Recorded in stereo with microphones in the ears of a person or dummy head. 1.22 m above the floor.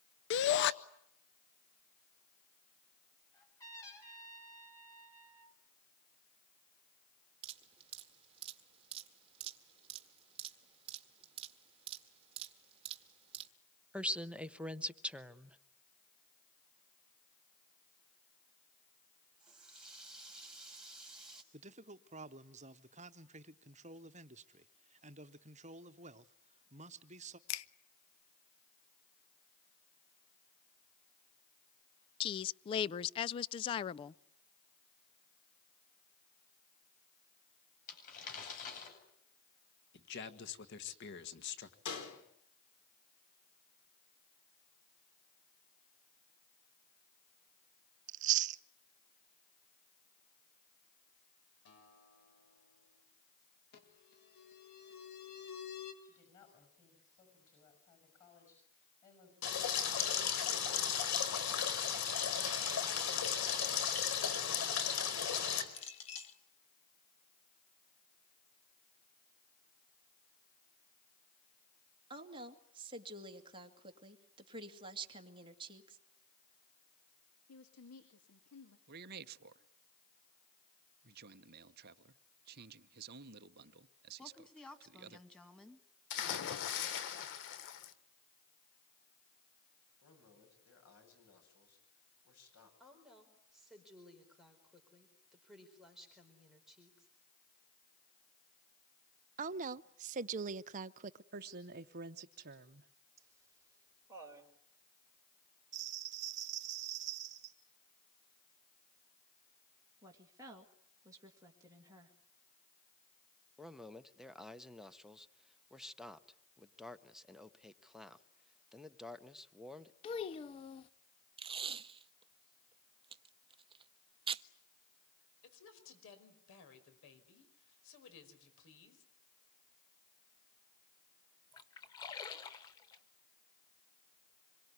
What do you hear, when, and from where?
0.3 s a shout: 55° left (ahead or behind), 0.7 m
3.3 s a trumpet: 20° left (ahead or behind), 5.5 m
7.4 s dripping: 30° right (ahead or behind), 1.6 m
13.9 s a woman speaking: 5° right (ahead or behind), 0.9 m
19.4 s a running tap: centre (ahead or behind), 5 m
21.5 s a man speaking: 35° right (ahead or behind), 0.8 m
27.5 s a finger snap: 80° left, 0.7 m
32.2 s a woman speaking: 30° left (ahead or behind), 0.5 m
37.9 s crumpling: 45° left (ahead or behind), 8.5 m
39.9 s a man speaking: 60° left (ahead or behind), 1.9 m
41.9 s a door slam: 70° left (ahead or behind), 3.5 m
48.1 s chewing: 40° right (ahead or behind), 0.6 m
51.6 s a guitar: 65° left (ahead or behind), 7 m
53.7 s an alarm: 55° left (ahead or behind), 4 m
56.0 s a woman speaking: 35° left (ahead or behind), 5.5 m
59.4 s dripping: 80° left, 4.5 m
65.7 s a clink: 40° left (ahead or behind), 3 m
72.1 s a woman speaking: 25° right (ahead or behind), 2.5 m
77.5 s a woman speaking: 80° left, 2 m
78.9 s a man speaking: 55° right (ahead or behind), 0.9 m
84.2 s a woman speaking: 5° left (ahead or behind), 1.8 m
86.1 s a splash: 65° left (ahead or behind), 1.8 m
90.0 s a man speaking: 80° left, 8.5 m
92.8 s a woman speaking: centre (ahead or behind), 4.5 m
99.4 s a woman speaking: 45° right (ahead or behind), 0.5 m
101.3 s a woman speaking: 50° right (ahead or behind), 0.7 m
103.2 s laughter: 15° right (ahead or behind), 4.5 m
105.7 s a bell: 40° right (ahead or behind), 3 m
110.0 s a woman speaking: 20° right (ahead or behind), 2 m
113.6 s a man speaking: centre (ahead or behind), 1.0 m
120.0 s a child speaking: 30° left (ahead or behind), 0.9 m
121.4 s tape being pulled: 30° right (ahead or behind), 0.5 m
125.4 s a woman speaking: 75° left (ahead or behind), 5.5 m
131.5 s a splash: 25° left (ahead or behind), 1.1 m